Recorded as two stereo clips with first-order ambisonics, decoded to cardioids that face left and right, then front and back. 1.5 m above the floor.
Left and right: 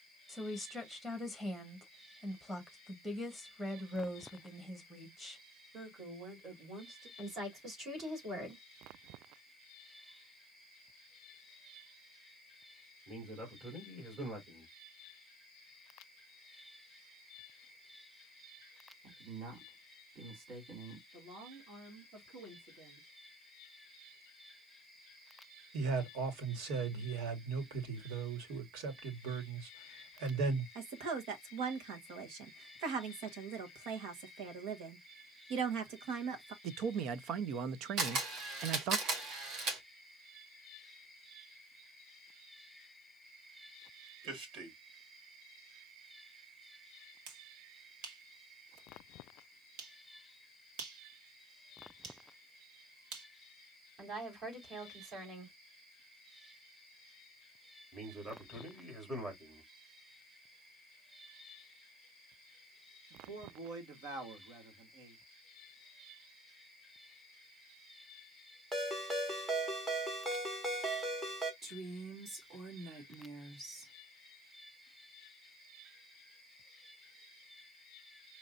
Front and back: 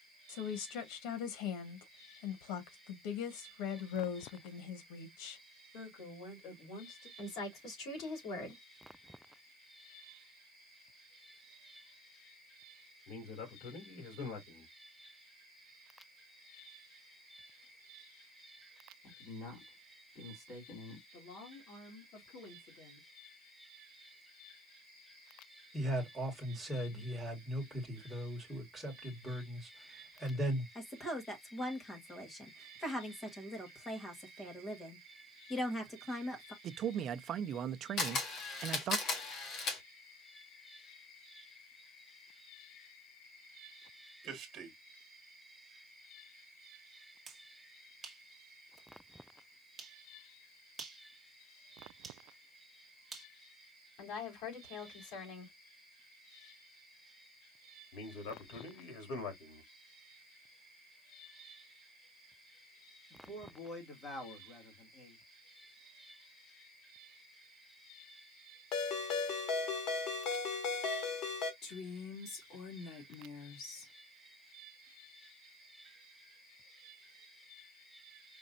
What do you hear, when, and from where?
0.3 s a woman speaking: 5° right, 1.7 m
5.7 s a woman speaking: 25° right, 3.5 m
7.2 s a woman speaking: 40° right, 3.5 m
13.1 s a man speaking: 25° right, 3 m
19.0 s a man speaking: 55° right, 2.5 m
21.1 s a woman speaking: 40° right, 2.5 m
25.7 s a man speaking: 95° right, 1.9 m
30.8 s a woman speaking: 75° right, 1.5 m
36.6 s a man speaking: 125° right, 0.6 m
38.0 s a camera shutter: 45° right, 1.5 m
44.2 s a man speaking: 120° right, 1.6 m
47.3 s a finger snap: 105° right, 1.5 m
54.0 s a woman speaking: 35° right, 4 m
57.9 s a man speaking: 20° right, 3.5 m
63.1 s a man speaking: 65° right, 2 m
68.7 s a ringtone: 15° right, 1.3 m
71.6 s a woman speaking: 35° right, 3 m